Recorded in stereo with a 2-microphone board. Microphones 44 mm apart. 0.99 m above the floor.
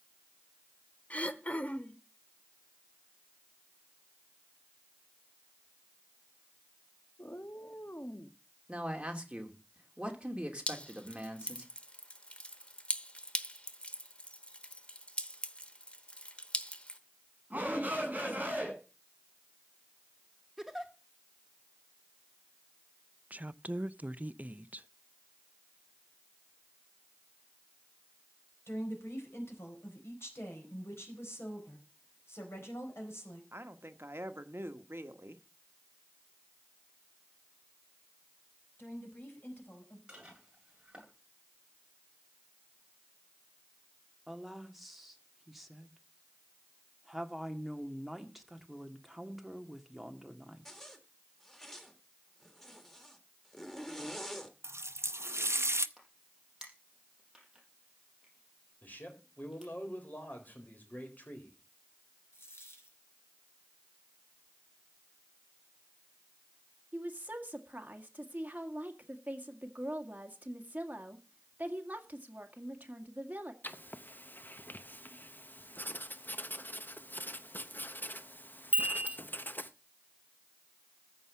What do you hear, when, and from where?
1.1 s throat clearing: 35° left (ahead or behind), 1.1 m
7.2 s a cat meowing: 60° left (ahead or behind), 1.0 m
8.7 s a man speaking: 25° right (ahead or behind), 2.5 m
10.7 s dripping: 20° left (ahead or behind), 1.0 m
17.5 s a shout: 35° right (ahead or behind), 8 m
20.6 s a giggle: centre (ahead or behind), 1.3 m
23.3 s a woman speaking: 35° right (ahead or behind), 0.5 m
28.7 s a woman speaking: 75° left (ahead or behind), 4.5 m
33.5 s a woman speaking: 65° right (ahead or behind), 1.2 m
38.8 s a woman speaking: 50° left (ahead or behind), 5.5 m
40.1 s dishes clattering: 20° right (ahead or behind), 8.5 m
44.3 s a woman speaking: centre (ahead or behind), 1.8 m
50.6 s a zipper: 10° left (ahead or behind), 1.7 m
54.6 s a running tap: 90° right, 0.6 m
56.0 s a crack: 10° right (ahead or behind), 4.5 m
58.8 s a man speaking: 45° left (ahead or behind), 4 m
62.3 s a dropped coin: 65° left (ahead or behind), 3.5 m
66.9 s a woman speaking: 35° right (ahead or behind), 2 m
73.6 s writing: 50° left (ahead or behind), 0.9 m
78.7 s a chime: 30° right (ahead or behind), 0.9 m